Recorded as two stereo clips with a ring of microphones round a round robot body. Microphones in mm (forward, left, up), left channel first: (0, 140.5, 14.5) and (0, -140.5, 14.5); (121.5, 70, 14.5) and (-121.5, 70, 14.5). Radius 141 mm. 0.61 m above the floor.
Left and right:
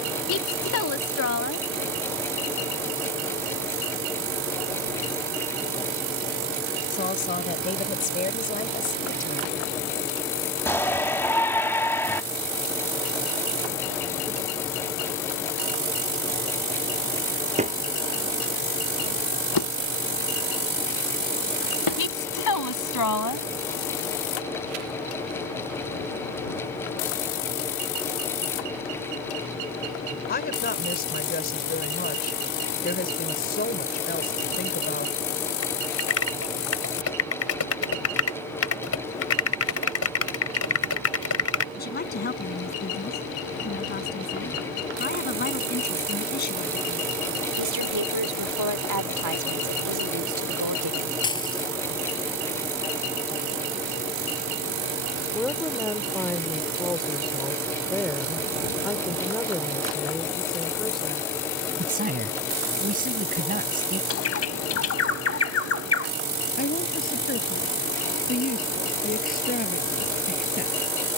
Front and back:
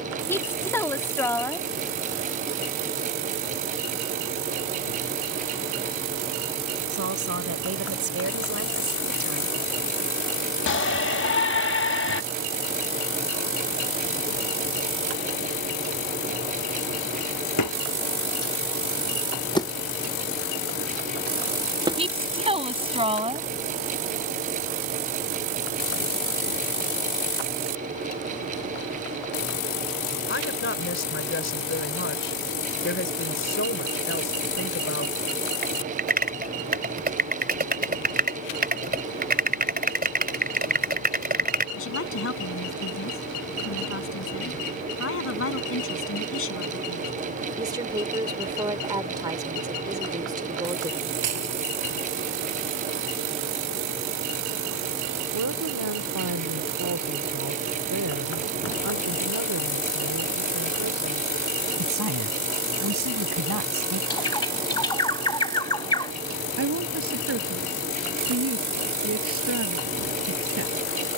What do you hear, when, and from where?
0.3 s a woman speaking: 75° left
6.9 s a woman speaking: 155° left
10.7 s a shout: 10° left
17.6 s footsteps: 25° right; by 22.0 s 110° left
22.0 s a woman speaking: 115° left
30.3 s a woman speaking: 35° left
35.6 s typing on a keyboard: 130° left
41.8 s a woman speaking: 30° left
47.6 s a woman speaking: 105° right
51.2 s dishes clattering: 165° left
55.3 s a woman speaking: 175° left
61.8 s a man speaking: 150° right
64.1 s a bird: 70° left
66.6 s a woman speaking: 150° left